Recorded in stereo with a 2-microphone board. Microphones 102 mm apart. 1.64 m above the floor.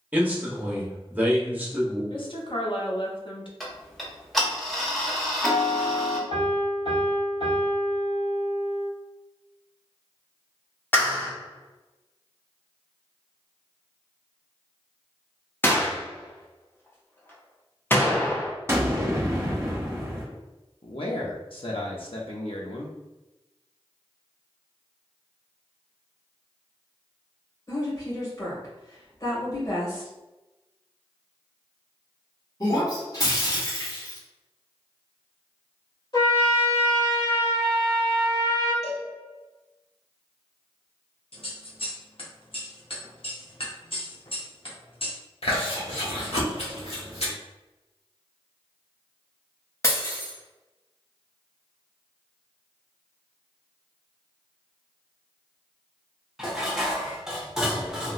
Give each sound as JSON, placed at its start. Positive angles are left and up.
{"t": 0.1, "sound": "a man speaking", "side_deg": -15, "distance_m": 1.0}
{"t": 2.1, "sound": "a woman speaking", "side_deg": 55, "distance_m": 0.8}
{"t": 3.6, "sound": "ticking", "side_deg": 0, "distance_m": 0.8}
{"t": 6.3, "sound": "a piano", "side_deg": 60, "distance_m": 2.0}
{"t": 10.9, "sound": "a clap", "side_deg": 20, "distance_m": 1.0}
{"t": 15.6, "sound": "a gunshot", "side_deg": 20, "distance_m": 0.9}
{"t": 18.7, "sound": "an explosion", "side_deg": -25, "distance_m": 0.8}
{"t": 20.8, "sound": "a man speaking", "side_deg": 60, "distance_m": 0.6}
{"t": 27.7, "sound": "a woman speaking", "side_deg": 35, "distance_m": 1.7}
{"t": 32.6, "sound": "breaking glass", "side_deg": 40, "distance_m": 1.9}
{"t": 36.1, "sound": "a trumpet", "side_deg": 55, "distance_m": 1.9}
{"t": 38.8, "sound": "a cowbell", "side_deg": 90, "distance_m": 0.7}
{"t": 41.3, "sound": "scissors", "side_deg": 60, "distance_m": 0.8}
{"t": 45.4, "sound": "chewing", "side_deg": 75, "distance_m": 1.2}
{"t": 49.8, "sound": "breaking glass", "side_deg": 30, "distance_m": 1.0}
{"t": 56.4, "sound": "dishes clattering", "side_deg": -5, "distance_m": 0.7}